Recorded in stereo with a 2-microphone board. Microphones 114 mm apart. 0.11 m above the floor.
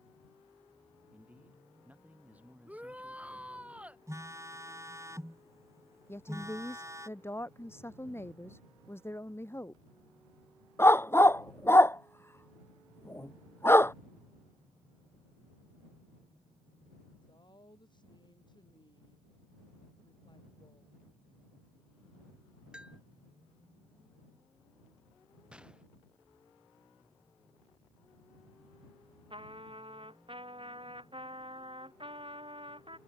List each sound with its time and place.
1.1 s a man speaking: 10° right (ahead or behind)
2.7 s a shout: 10° right (ahead or behind)
4.1 s a phone buzzing: 25° right (ahead or behind)
6.1 s a woman speaking: 20° left (ahead or behind)
10.8 s a dog barking: 20° left (ahead or behind)
17.2 s a woman speaking: 40° left (ahead or behind)
22.7 s a bell: 5° right (ahead or behind)
25.5 s a gunshot: 10° right (ahead or behind)
29.3 s a trumpet: 50° right (ahead or behind)